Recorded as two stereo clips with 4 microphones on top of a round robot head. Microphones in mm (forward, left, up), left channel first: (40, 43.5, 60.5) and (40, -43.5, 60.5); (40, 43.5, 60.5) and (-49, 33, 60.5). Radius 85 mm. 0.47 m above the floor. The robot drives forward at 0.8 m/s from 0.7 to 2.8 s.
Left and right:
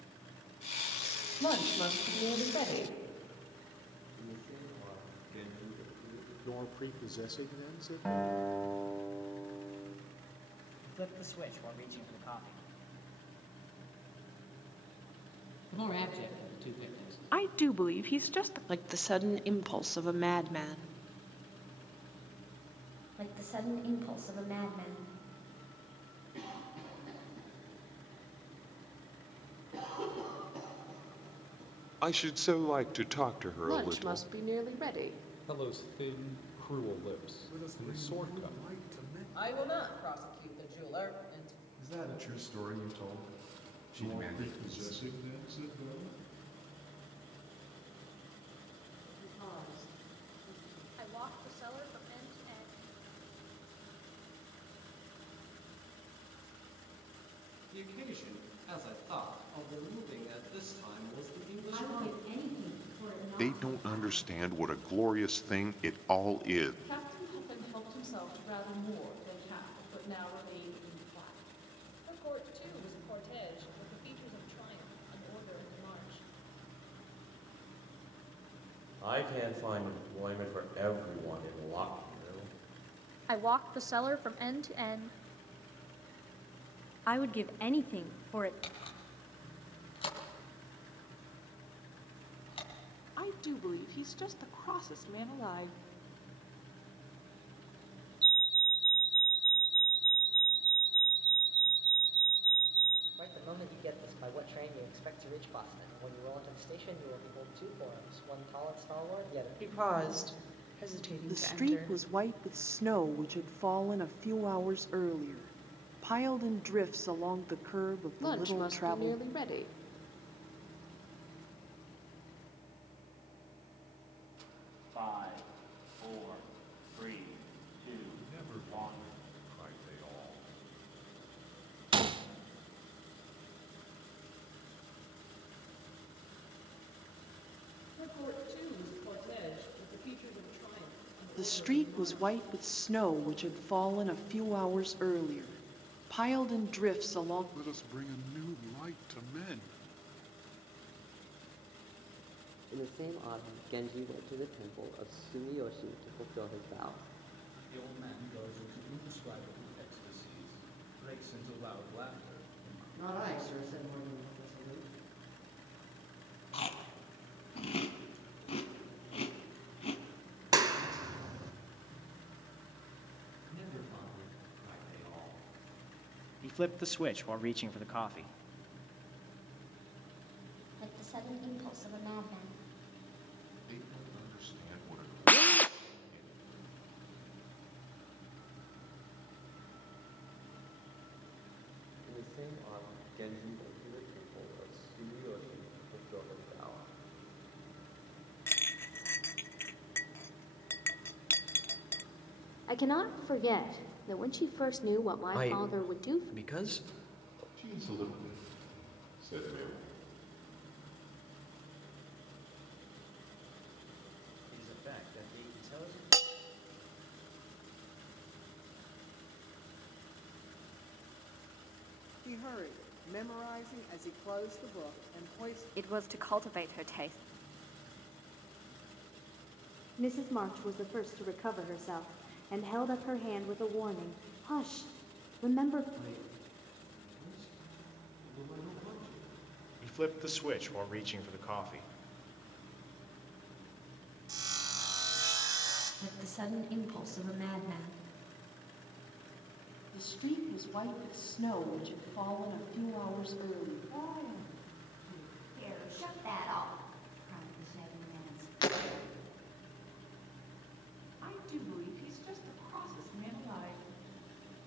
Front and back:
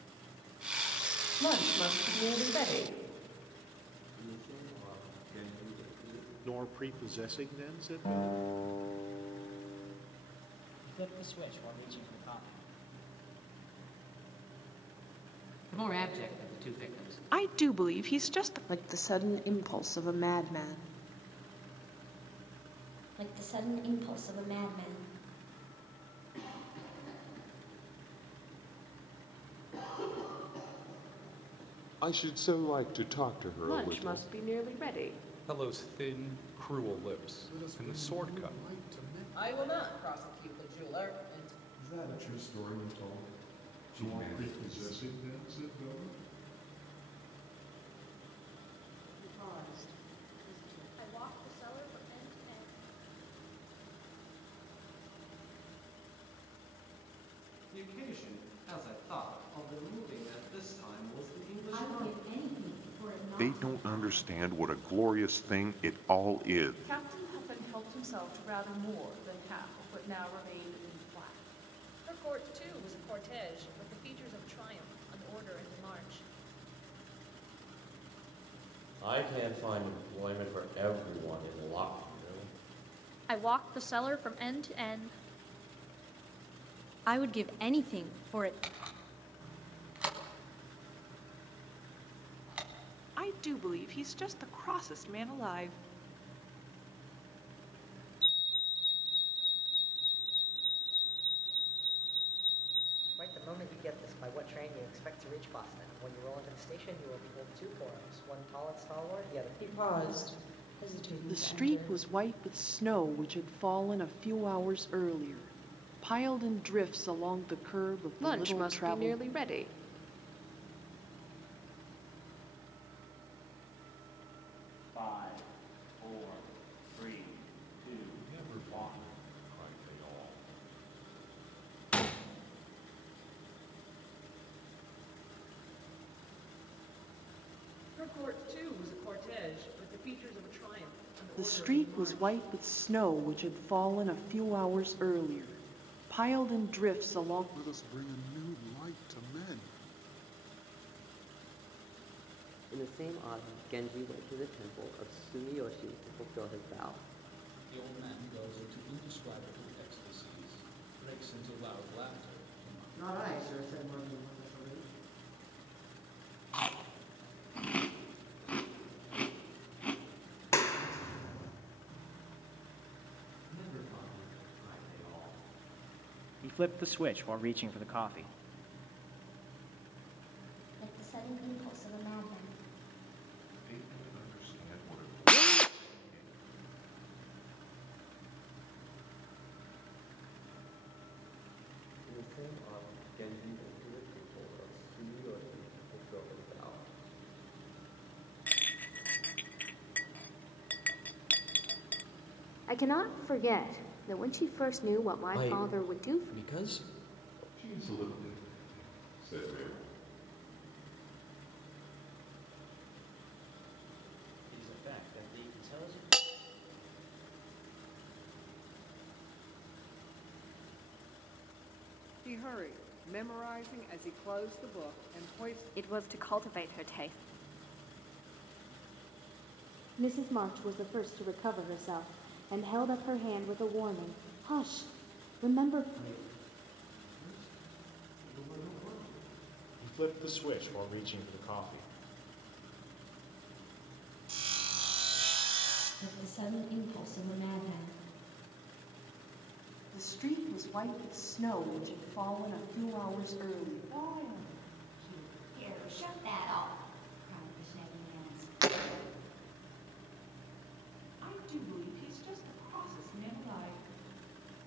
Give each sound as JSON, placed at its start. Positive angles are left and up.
{"t": 1.4, "sound": "a woman speaking", "azimuth_deg": 50, "distance_m": 3.5}
{"t": 4.2, "sound": "a man speaking", "azimuth_deg": -110, "distance_m": 7.5}
{"t": 6.4, "sound": "a man speaking", "azimuth_deg": 115, "distance_m": 1.4}
{"t": 8.1, "sound": "a guitar", "azimuth_deg": 0, "distance_m": 3.5}
{"t": 10.8, "sound": "a man speaking", "azimuth_deg": 30, "distance_m": 3.0}
{"t": 15.7, "sound": "a man speaking", "azimuth_deg": 85, "distance_m": 4.5}
{"t": 17.3, "sound": "a woman speaking", "azimuth_deg": 80, "distance_m": 0.8}
{"t": 18.7, "sound": "a woman speaking", "azimuth_deg": -5, "distance_m": 1.1}
{"t": 23.2, "sound": "a woman speaking", "azimuth_deg": -160, "distance_m": 3.5}
{"t": 26.3, "sound": "a cough", "azimuth_deg": -75, "distance_m": 6.5}
{"t": 32.0, "sound": "a man speaking", "azimuth_deg": -5, "distance_m": 1.1}
{"t": 33.7, "sound": "a woman speaking", "azimuth_deg": -60, "distance_m": 1.5}
{"t": 35.5, "sound": "a man speaking", "azimuth_deg": 95, "distance_m": 2.0}
{"t": 37.5, "sound": "a man speaking", "azimuth_deg": -150, "distance_m": 2.5}
{"t": 39.4, "sound": "a woman speaking", "azimuth_deg": 50, "distance_m": 4.0}
{"t": 41.8, "sound": "a man speaking", "azimuth_deg": -50, "distance_m": 4.5}
{"t": 44.0, "sound": "a man speaking", "azimuth_deg": -90, "distance_m": 5.0}
{"t": 49.2, "sound": "a woman speaking", "azimuth_deg": 150, "distance_m": 7.5}
{"t": 51.0, "sound": "a woman speaking", "azimuth_deg": -45, "distance_m": 3.5}
{"t": 57.7, "sound": "a man speaking", "azimuth_deg": -75, "distance_m": 5.0}
{"t": 61.7, "sound": "a woman speaking", "azimuth_deg": -115, "distance_m": 6.0}
{"t": 63.4, "sound": "a man speaking", "azimuth_deg": 165, "distance_m": 0.8}
{"t": 66.8, "sound": "a woman speaking", "azimuth_deg": 130, "distance_m": 4.0}
{"t": 72.1, "sound": "a woman speaking", "azimuth_deg": 100, "distance_m": 3.5}
{"t": 79.0, "sound": "a man speaking", "azimuth_deg": -140, "distance_m": 3.0}
{"t": 83.3, "sound": "a woman speaking", "azimuth_deg": -75, "distance_m": 0.9}
{"t": 87.1, "sound": "a woman speaking", "azimuth_deg": 100, "distance_m": 0.9}
{"t": 88.6, "sound": "a camera shutter", "azimuth_deg": 110, "distance_m": 4.0}
{"t": 93.2, "sound": "a woman speaking", "azimuth_deg": 95, "distance_m": 1.2}
{"t": 98.2, "sound": "a fire alarm", "azimuth_deg": -70, "distance_m": 3.5}
{"t": 103.2, "sound": "a man speaking", "azimuth_deg": -80, "distance_m": 2.5}
{"t": 109.6, "sound": "a woman speaking", "azimuth_deg": -10, "distance_m": 3.0}
{"t": 111.3, "sound": "a woman speaking", "azimuth_deg": -105, "distance_m": 0.8}
{"t": 118.2, "sound": "a woman speaking", "azimuth_deg": 105, "distance_m": 1.4}
{"t": 125.0, "sound": "a man speaking", "azimuth_deg": -55, "distance_m": 4.5}
{"t": 128.2, "sound": "a man speaking", "azimuth_deg": -165, "distance_m": 3.0}
{"t": 131.9, "sound": "a gunshot", "azimuth_deg": -70, "distance_m": 0.7}
{"t": 138.0, "sound": "a woman speaking", "azimuth_deg": 105, "distance_m": 6.5}
{"t": 141.4, "sound": "a woman speaking", "azimuth_deg": 175, "distance_m": 1.2}
{"t": 147.5, "sound": "a man speaking", "azimuth_deg": 15, "distance_m": 1.0}
{"t": 152.7, "sound": "a man speaking", "azimuth_deg": -95, "distance_m": 1.3}
{"t": 157.7, "sound": "a man speaking", "azimuth_deg": -155, "distance_m": 3.5}
{"t": 163.0, "sound": "a man speaking", "azimuth_deg": -90, "distance_m": 6.0}
{"t": 166.5, "sound": "chewing", "azimuth_deg": 85, "distance_m": 1.6}
{"t": 170.5, "sound": "a clap", "azimuth_deg": -50, "distance_m": 2.0}
{"t": 173.4, "sound": "a man speaking", "azimuth_deg": -115, "distance_m": 9.5}
{"t": 176.4, "sound": "a man speaking", "azimuth_deg": 165, "distance_m": 0.7}
{"t": 180.8, "sound": "a woman speaking", "azimuth_deg": -50, "distance_m": 3.5}
{"t": 183.7, "sound": "a man speaking", "azimuth_deg": -60, "distance_m": 3.5}
{"t": 185.3, "sound": "a drill", "azimuth_deg": 60, "distance_m": 0.8}
{"t": 192.1, "sound": "a man speaking", "azimuth_deg": -55, "distance_m": 3.0}
{"t": 198.5, "sound": "a clink", "azimuth_deg": 60, "distance_m": 0.6}
{"t": 202.7, "sound": "a woman speaking", "azimuth_deg": 55, "distance_m": 1.5}
{"t": 205.3, "sound": "a man speaking", "azimuth_deg": 10, "distance_m": 2.5}
{"t": 207.6, "sound": "a man speaking", "azimuth_deg": -60, "distance_m": 9.5}
{"t": 214.5, "sound": "a man speaking", "azimuth_deg": -140, "distance_m": 3.0}
{"t": 216.1, "sound": "a bell", "azimuth_deg": -95, "distance_m": 1.2}
{"t": 222.2, "sound": "a woman speaking", "azimuth_deg": 75, "distance_m": 1.2}
{"t": 225.8, "sound": "a woman speaking", "azimuth_deg": -45, "distance_m": 0.8}
{"t": 230.0, "sound": "a woman speaking", "azimuth_deg": 170, "distance_m": 1.1}
{"t": 235.9, "sound": "a man speaking", "azimuth_deg": -100, "distance_m": 6.0}
{"t": 239.8, "sound": "a man speaking", "azimuth_deg": 0, "distance_m": 2.5}
{"t": 244.3, "sound": "sawing", "azimuth_deg": -145, "distance_m": 1.8}
{"t": 246.0, "sound": "a woman speaking", "azimuth_deg": -30, "distance_m": 4.0}
{"t": 249.9, "sound": "a woman speaking", "azimuth_deg": 65, "distance_m": 4.0}
{"t": 253.9, "sound": "a woman speaking", "azimuth_deg": 160, "distance_m": 5.0}
{"t": 255.6, "sound": "a woman speaking", "azimuth_deg": -160, "distance_m": 5.5}
{"t": 258.6, "sound": "breaking glass", "azimuth_deg": 140, "distance_m": 7.0}
{"t": 261.2, "sound": "a woman speaking", "azimuth_deg": -145, "distance_m": 6.0}